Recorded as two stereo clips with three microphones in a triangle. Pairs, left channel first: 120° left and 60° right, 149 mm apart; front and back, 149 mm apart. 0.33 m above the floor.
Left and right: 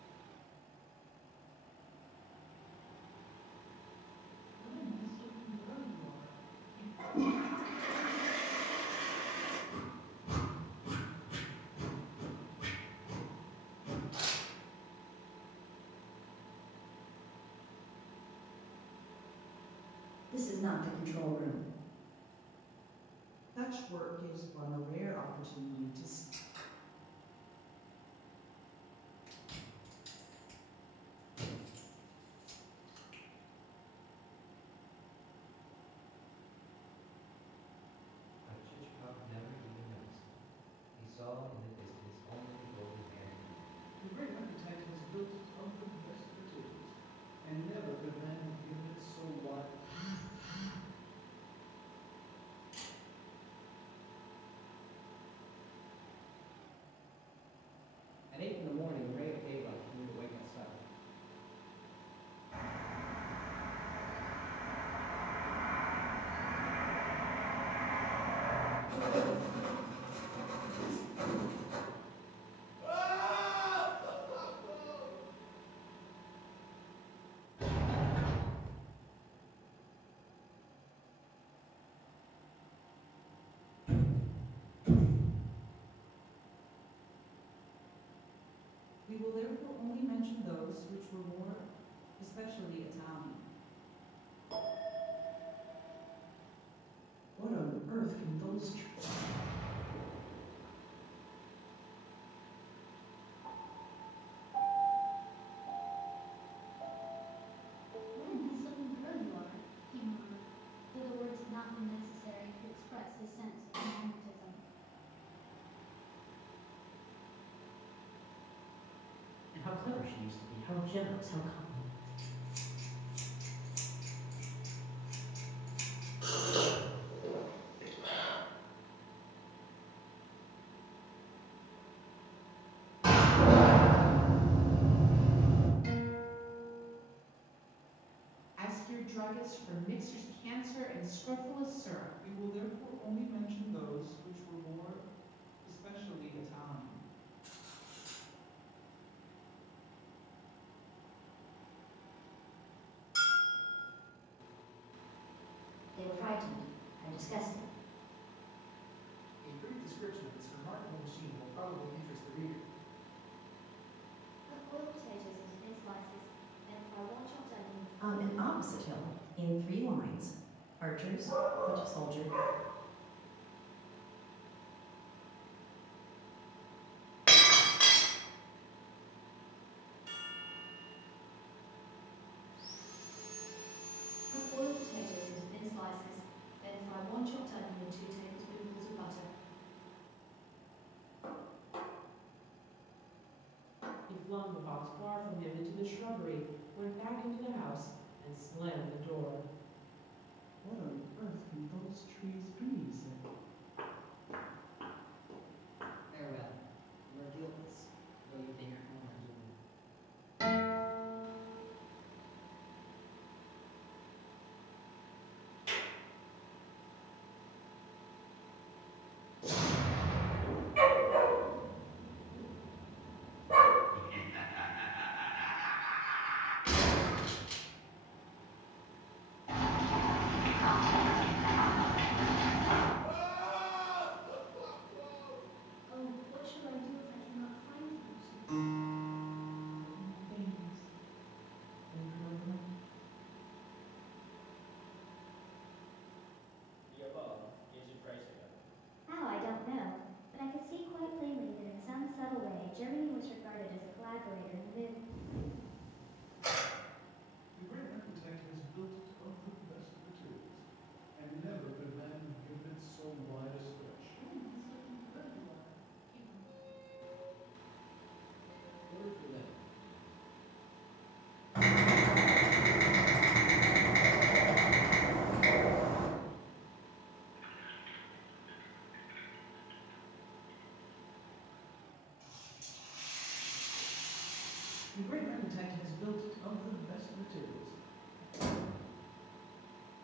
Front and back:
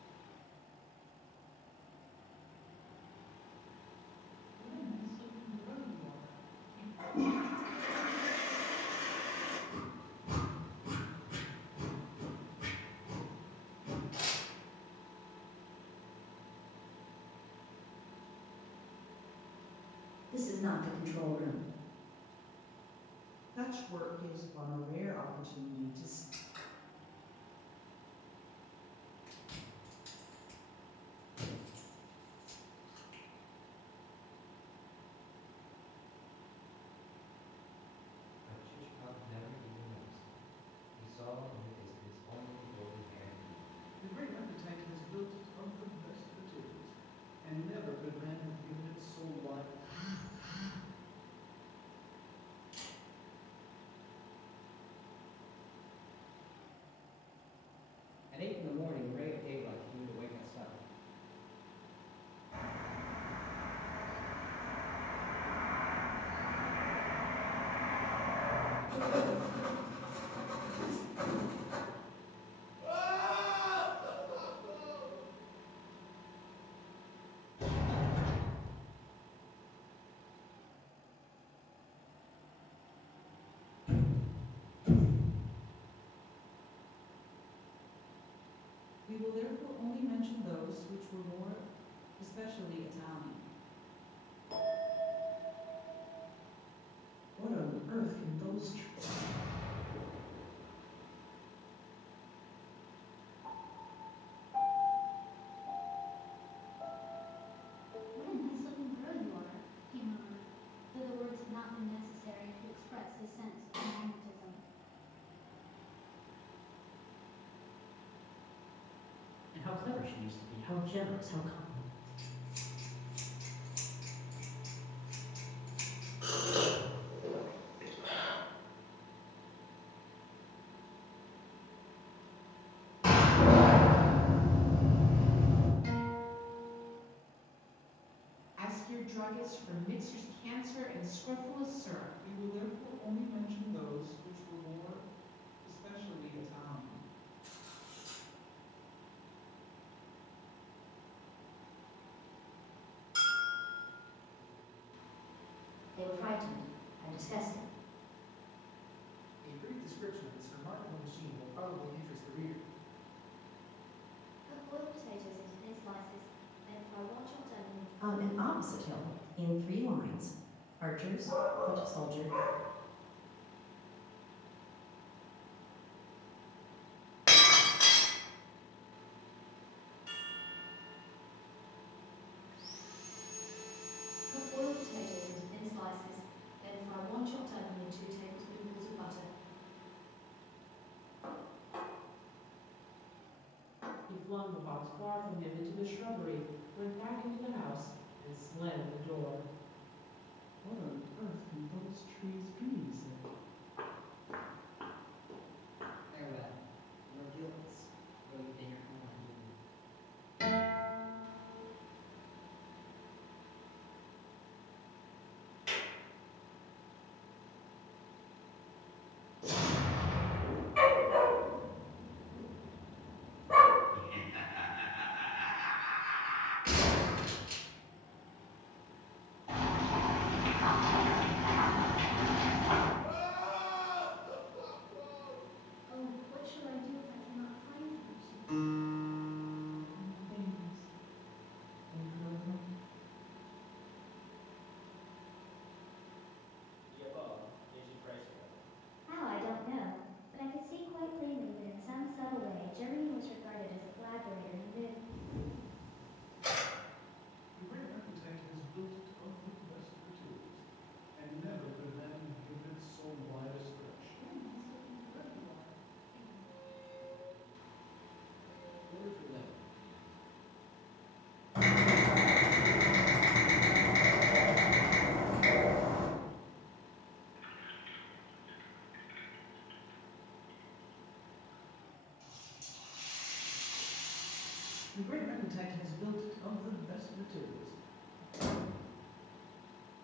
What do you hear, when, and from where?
4.6 s a woman speaking: 60° right, 1.5 m
7.0 s a toilet flushing: 110° right, 0.9 m
9.7 s a whoosh: 160° left, 0.9 m
14.1 s tearing paper: 5° right, 0.5 m
20.3 s a woman speaking: 130° left, 1.3 m
23.6 s a woman speaking: 150° right, 0.9 m
26.3 s scissors: 80° right, 0.7 m
29.3 s chewing: 70° right, 1.8 m
33.1 s a finger snap: 165° right, 0.9 m
38.5 s a man speaking: 110° right, 1.7 m
44.0 s a man speaking: 100° right, 1.2 m
49.7 s a phone buzzing: 70° left, 0.6 m
52.7 s a camera shutter: 125° right, 0.9 m
58.3 s a man speaking: 125° right, 1.0 m
62.5 s a bird: 25° left, 1.0 m
68.9 s writing: 75° right, 0.9 m
70.8 s a whoosh: 45° left, 1.1 m
72.8 s crying: straight behind, 1.6 m
77.6 s a sliding door: 40° left, 0.6 m
83.9 s a thud: 130° right, 0.8 m
89.1 s a woman speaking: 90° right, 1.0 m
94.5 s a bell: 160° left, 1.0 m
97.4 s a woman speaking: 155° left, 1.3 m
99.0 s an explosion: 45° right, 1.6 m
103.4 s a piano: 110° right, 0.8 m
108.2 s a woman speaking: 115° left, 1.4 m
113.7 s a snare drum: 95° right, 1.6 m
119.5 s a man speaking: 75° left, 0.9 m
121.7 s scissors: 120° right, 0.9 m
126.2 s a gasp: 120° left, 0.7 m
133.0 s a door slam: 35° right, 0.8 m
135.8 s a guitar: 50° right, 0.8 m
138.6 s a woman speaking: 155° left, 0.9 m
142.2 s a woman speaking: 145° right, 1.7 m
147.4 s cutlery clinking: 135° right, 1.4 m
153.2 s a bell: 160° left, 0.7 m
155.9 s a woman speaking: 150° left, 1.6 m
159.4 s a man speaking: 145° left, 1.4 m
164.4 s a woman speaking: 75° right, 1.4 m
168.0 s a woman speaking: 130° right, 0.9 m
171.3 s a shout: 50° right, 0.9 m
177.3 s breaking glass: 45° left, 0.6 m
180.1 s a chime: 110° right, 1.5 m
182.5 s sawing: 90° left, 0.8 m
184.3 s a woman speaking: 165° left, 1.0 m
191.2 s dishes clattering: 115° left, 1.0 m
194.1 s a woman speaking: 55° right, 1.4 m
200.6 s a woman speaking: 105° right, 1.0 m
203.2 s footsteps: 55° right, 1.1 m; by 205.9 s 135° right, 1.1 m
206.1 s a man speaking: 170° left, 1.7 m
210.4 s a guitar: 5° left, 0.6 m
215.7 s a clap: 95° right, 1.6 m
219.4 s an explosion: 160° left, 0.9 m
220.8 s a dog barking: 85° right, 1.2 m
223.9 s laughter: 110° left, 1.5 m
226.7 s a gunshot: 160° right, 0.5 m
229.5 s boiling: 140° left, 0.9 m
233.0 s crying: 50° right, 1.1 m
235.9 s a woman speaking: 55° right, 1.9 m
238.5 s a guitar: 115° left, 0.8 m
239.9 s a woman speaking: 65° right, 1.4 m
246.9 s a man speaking: 145° left, 1.7 m
249.1 s a woman speaking: 120° right, 1.0 m
255.1 s a camera shutter: 170° left, 1.3 m
257.5 s a man speaking: 105° right, 1.7 m
264.1 s a woman speaking: 115° right, 1.8 m
266.4 s a squeak: 65° right, 1.0 m
268.9 s a man speaking: 130° left, 0.9 m
271.6 s typing on a keyboard: 170° right, 1.2 m
277.4 s keys jangling: 165° right, 1.0 m
282.2 s a running tap: 125° right, 1.5 m
284.9 s a man speaking: 100° right, 1.1 m
288.3 s a door slam: 80° right, 0.9 m